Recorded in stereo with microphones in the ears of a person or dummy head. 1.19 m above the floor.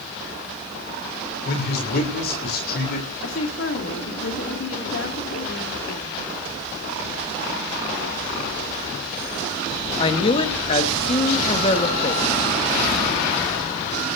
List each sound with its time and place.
1.4 s a man speaking: 60° left (ahead or behind), 3.5 m
3.2 s a woman speaking: 70° left (ahead or behind), 3.5 m
10.0 s a man speaking: 30° left (ahead or behind), 1.8 m